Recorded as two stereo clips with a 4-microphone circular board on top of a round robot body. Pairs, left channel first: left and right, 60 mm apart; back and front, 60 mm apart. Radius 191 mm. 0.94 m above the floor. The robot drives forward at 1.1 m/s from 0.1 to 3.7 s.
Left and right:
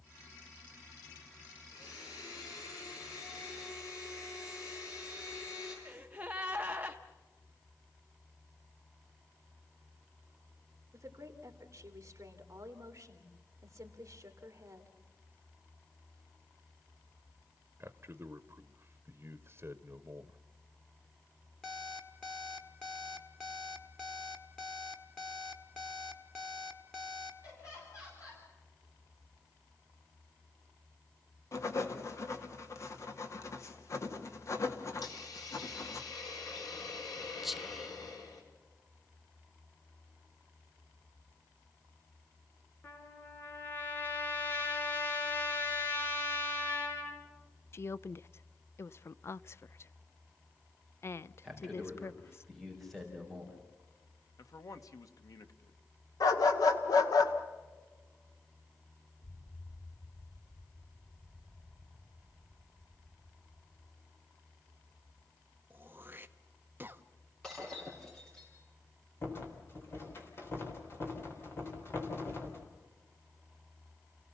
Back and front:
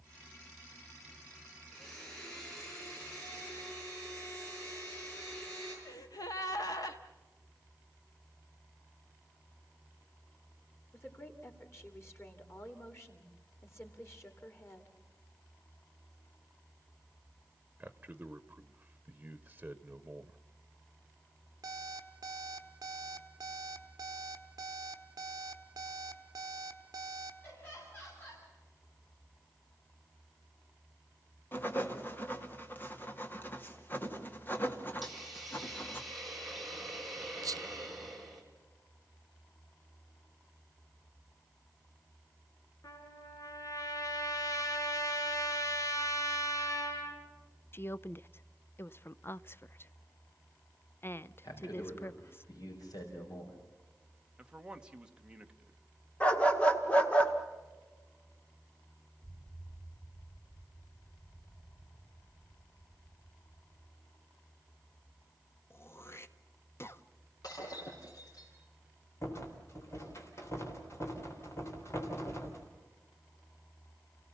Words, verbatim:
With a great effort she restrained all emotion and simply shook her head. After the reproof, the youth said no more. She opened it. It was from Oxford. And After to this reproof, purpose, the youth said no more. And for once he was communicative.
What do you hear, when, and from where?
1.7 s a blender: 100° left, 8 m; by 5.8 s 115° left, 8.5 m
5.8 s a gasp: 160° right, 0.7 m
10.9 s a woman speaking: 130° right, 3 m
17.8 s a man speaking: 65° right, 1.0 m
21.6 s an alarm clock: 10° left, 0.8 m
27.4 s laughter: 125° left, 9 m
31.5 s writing: 125° left, 2.5 m
35.0 s a hiss: 90° left, 4.5 m
37.4 s whispering: 5° right, 0.7 m
42.8 s a trumpet: 150° left, 3 m
47.7 s a woman speaking: 130° left, 0.6 m
51.4 s a man speaking: 175° left, 4.5 m
54.4 s a man speaking: 75° left, 1.6 m
56.2 s a dog barking: 110° left, 1.2 m
59.2 s an explosion: 80° left, 2.5 m
65.7 s throat clearing: 145° right, 1.2 m
67.4 s breaking glass: 170° left, 5 m
69.2 s a rattle: 140° left, 3.5 m